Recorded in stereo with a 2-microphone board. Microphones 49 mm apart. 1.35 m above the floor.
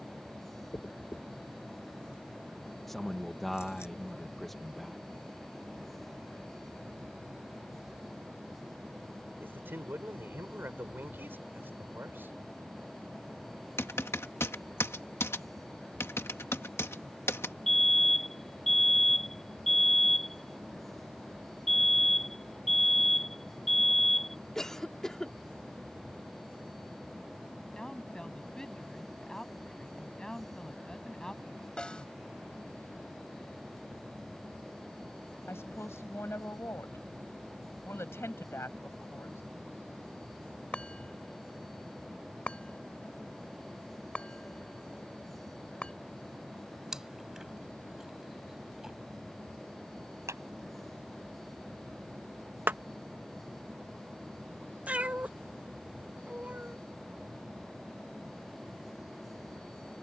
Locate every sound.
0.7 s a dropped coin: 65° left (ahead or behind)
2.9 s a man speaking: 5° left (ahead or behind)
9.4 s a man speaking: 45° right (ahead or behind)
13.8 s typing on a keyboard: 65° left (ahead or behind)
17.7 s a fire alarm: 5° left (ahead or behind)
24.6 s a cough: 10° left (ahead or behind)
27.8 s a woman speaking: 15° left (ahead or behind)
31.8 s a snare drum: 20° left (ahead or behind)
35.5 s a woman speaking: 60° left (ahead or behind)
40.7 s a chime: 25° left (ahead or behind)
46.9 s chewing: 10° right (ahead or behind)
50.3 s a clap: 80° right
52.7 s a clap: 45° right (ahead or behind)
54.9 s a cat meowing: 30° right (ahead or behind)